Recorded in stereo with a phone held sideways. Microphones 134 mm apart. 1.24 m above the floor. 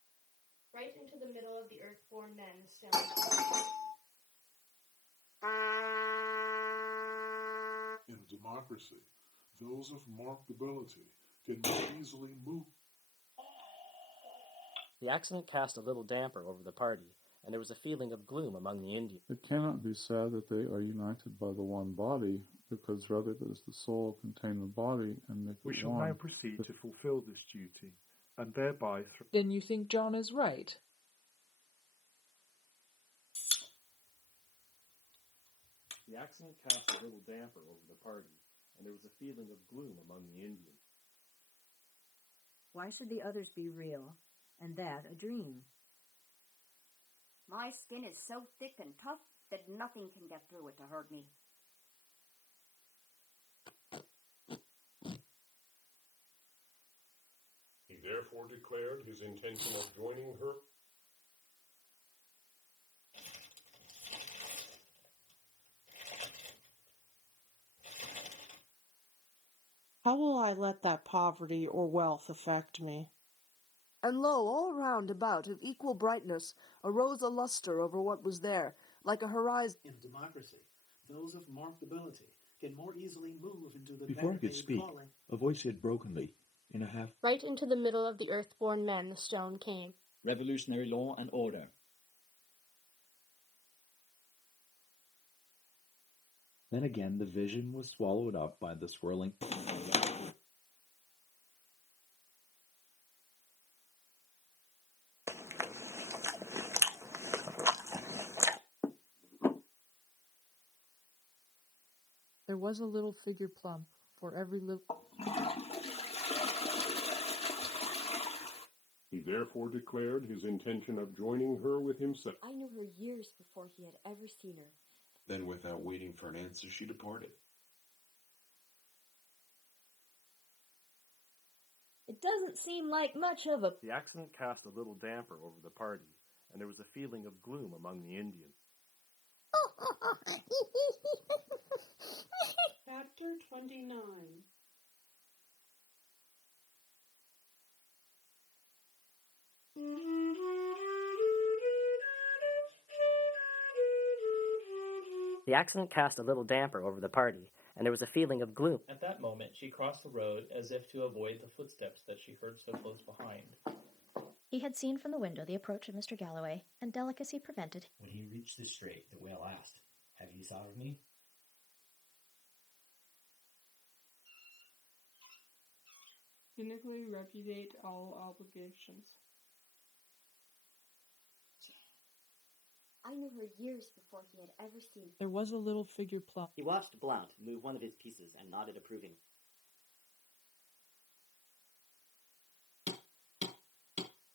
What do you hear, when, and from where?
0.7 s a woman speaking: 70° right (ahead or behind), 5.5 m
2.9 s a doorbell: 25° right (ahead or behind), 1.9 m
5.4 s a trumpet: 25° left (ahead or behind), 1.0 m
8.1 s a man speaking: 50° right (ahead or behind), 3.5 m
11.6 s a gunshot: 55° left (ahead or behind), 1.2 m
13.4 s a baby crying: 50° right (ahead or behind), 6 m
15.0 s a man speaking: 35° right (ahead or behind), 0.6 m
19.3 s a man speaking: 35° right (ahead or behind), 0.6 m
25.6 s a man speaking: 10° left (ahead or behind), 1.3 m
29.3 s a woman speaking: 45° left (ahead or behind), 0.8 m
33.4 s a pop: 50° left (ahead or behind), 4 m
36.1 s a man speaking: 65° left (ahead or behind), 1.7 m
42.7 s a woman speaking: 20° left (ahead or behind), 1.5 m
47.5 s a woman speaking: 20° right (ahead or behind), 2.5 m
53.7 s tape being pulled: 40° left (ahead or behind), 0.7 m
57.9 s a man speaking: 55° right (ahead or behind), 6 m
59.5 s tearing paper: 40° right (ahead or behind), 1.7 m
63.1 s crumpling: 85° left, 4.5 m
70.0 s a woman speaking: 50° right (ahead or behind), 0.6 m
74.0 s a woman speaking: 30° left (ahead or behind), 0.5 m
79.8 s a man speaking: 85° left, 3 m
84.1 s a man speaking: 60° left (ahead or behind), 0.7 m
87.2 s a woman speaking: 35° right (ahead or behind), 0.7 m
90.2 s a man speaking: 65° left (ahead or behind), 1.4 m
96.7 s a man speaking: 60° left (ahead or behind), 0.7 m
99.4 s a crack: 55° left (ahead or behind), 0.8 m
105.3 s chewing: 20° right (ahead or behind), 0.9 m
108.8 s dishes clattering: 20° left (ahead or behind), 0.5 m
112.5 s a woman speaking: 30° right (ahead or behind), 0.7 m
114.9 s a toilet flushing: 50° left (ahead or behind), 1.5 m
119.1 s a man speaking: 45° left (ahead or behind), 1.1 m
122.4 s a woman speaking: 40° right (ahead or behind), 1.5 m
125.3 s a man speaking: 60° left (ahead or behind), 4 m
132.1 s a woman speaking: 45° right (ahead or behind), 1.2 m
133.8 s a man speaking: 15° right (ahead or behind), 1.2 m
139.5 s laughter: 30° left (ahead or behind), 0.7 m
142.9 s a woman speaking: 60° right (ahead or behind), 4 m
149.8 s a flute: 80° left, 4 m
155.5 s a man speaking: 15° left (ahead or behind), 0.6 m
158.9 s a man speaking: 70° right (ahead or behind), 2.5 m
162.7 s footsteps: 25° right (ahead or behind), 3.5 m; by 164.3 s 35° right (ahead or behind), 5 m
164.5 s a woman speaking: 5° right (ahead or behind), 1.0 m
168.0 s a man speaking: 75° right (ahead or behind), 4.5 m
174.2 s a squeak: 40° right (ahead or behind), 5 m
176.6 s a woman speaking: 55° left (ahead or behind), 2.5 m
181.6 s whispering: 25° left (ahead or behind), 3 m
183.0 s a woman speaking: 30° right (ahead or behind), 3 m
185.2 s a woman speaking: 50° left (ahead or behind), 0.5 m
186.6 s a man speaking: 75° right (ahead or behind), 1.4 m
192.9 s hammering: 60° right (ahead or behind), 5 m